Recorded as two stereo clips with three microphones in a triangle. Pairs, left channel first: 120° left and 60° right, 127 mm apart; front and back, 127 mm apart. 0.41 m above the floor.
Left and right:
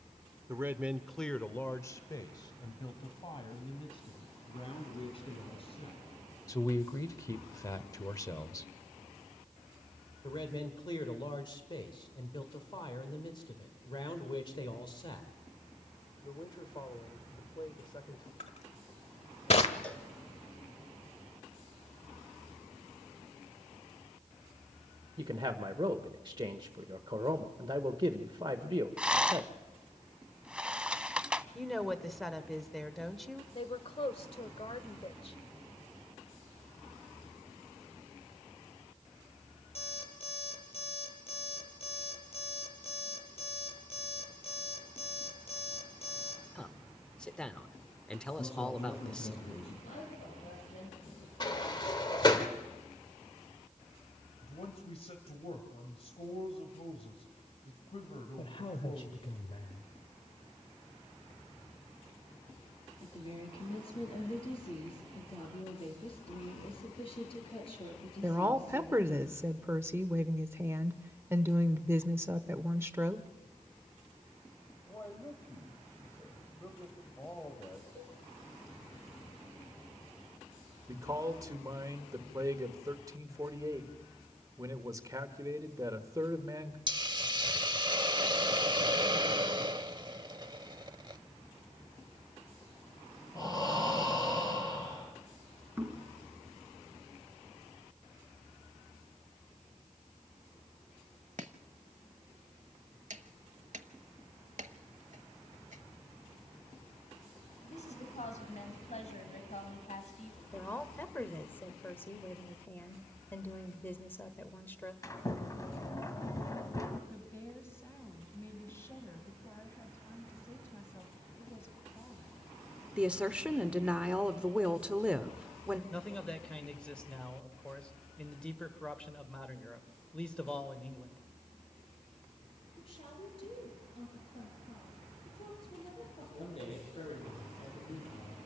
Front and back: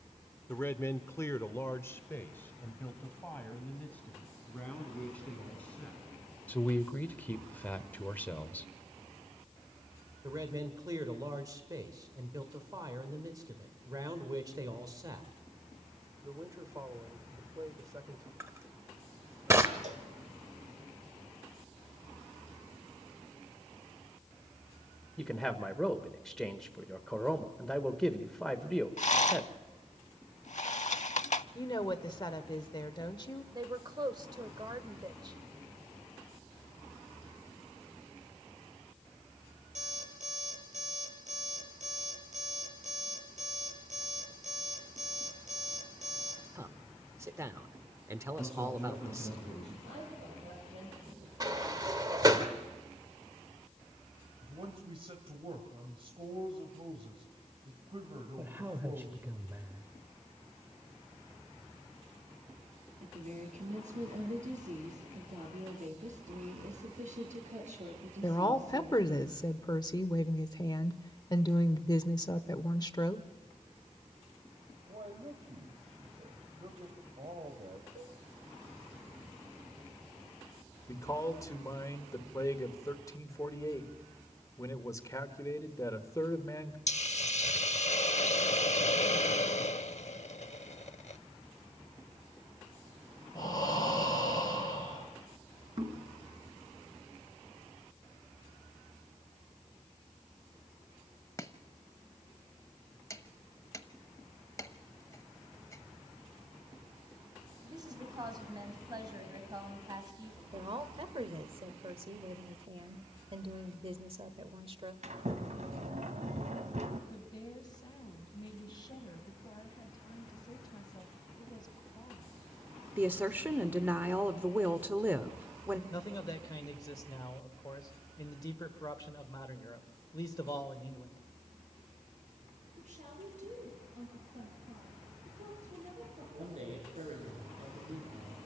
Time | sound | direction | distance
0.5 | a man speaking | 45° right | 0.8 m
6.5 | a man speaking | 70° left | 1.1 m
10.2 | a man speaking | 140° left | 1.8 m
16.2 | a man speaking | 135° left | 1.5 m
18.4 | crushing | 115° left | 1.2 m
19.8 | a cowbell | 160° right | 1.4 m
25.2 | a man speaking | 85° right | 1.2 m
29.0 | a rattle | 20° left | 0.5 m
31.6 | a woman speaking | 30° left | 1.2 m
33.5 | a woman speaking | 140° left | 1.3 m
39.8 | an alarm clock | 160° left | 4.5 m
46.5 | a man speaking | 170° right | 0.9 m
48.4 | a man speaking | 85° left | 4.5 m
49.8 | a woman speaking | 145° left | 9.5 m
51.4 | a sliding door | 145° left | 1.7 m
54.4 | a man speaking | 145° left | 2.5 m
58.4 | a man speaking | 115° left | 1.4 m
63.0 | a woman speaking | 165° left | 6.5 m
68.2 | a woman speaking | 10° right | 0.9 m
74.9 | a man speaking | 170° right | 2 m
78.0 | a cowbell | 165° right | 3.5 m
80.9 | a man speaking | 30° right | 1.5 m
86.9 | a hiss | 10° right | 0.6 m
93.3 | breathing | 60° left | 4 m
95.8 | knocking | 135° right | 2.5 m
101.4 | chopping | 60° right | 1.0 m
107.6 | a woman speaking | 125° left | 3.5 m
110.5 | a woman speaking | 170° right | 1.4 m
115.0 | a sliding door | 175° right | 1.8 m
117.1 | a woman speaking | 50° left | 3 m
123.0 | a woman speaking | 130° right | 0.8 m
125.9 | a man speaking | 40° left | 1.8 m
132.8 | a woman speaking | 165° left | 8 m
136.3 | a man speaking | 160° left | 6 m